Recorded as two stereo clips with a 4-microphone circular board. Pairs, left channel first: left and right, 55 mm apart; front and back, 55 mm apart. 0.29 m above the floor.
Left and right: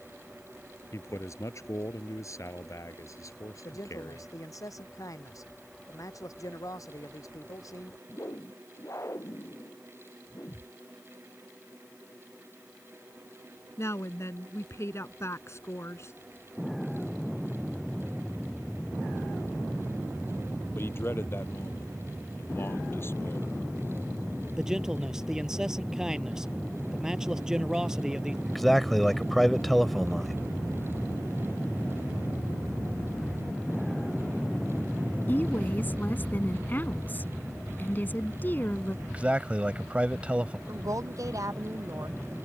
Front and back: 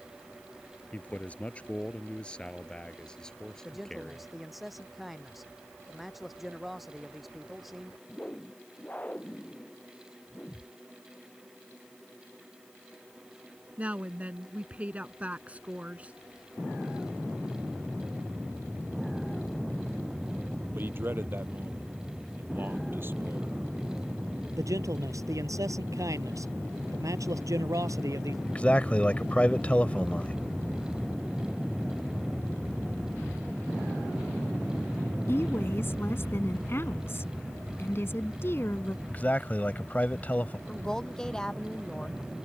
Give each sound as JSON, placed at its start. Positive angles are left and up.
{"t": 0.9, "sound": "a man speaking", "azimuth_deg": 60}
{"t": 3.6, "sound": "a man speaking", "azimuth_deg": 90}
{"t": 8.1, "sound": "a whoosh", "azimuth_deg": 65}
{"t": 13.8, "sound": "a woman speaking", "azimuth_deg": 115}
{"t": 20.8, "sound": "a man speaking", "azimuth_deg": 130}
{"t": 24.6, "sound": "a man speaking", "azimuth_deg": -170}
{"t": 28.5, "sound": "a man speaking", "azimuth_deg": 5}
{"t": 35.3, "sound": "a woman speaking", "azimuth_deg": 40}
{"t": 39.0, "sound": "a man speaking", "azimuth_deg": -40}
{"t": 40.7, "sound": "a woman speaking", "azimuth_deg": -80}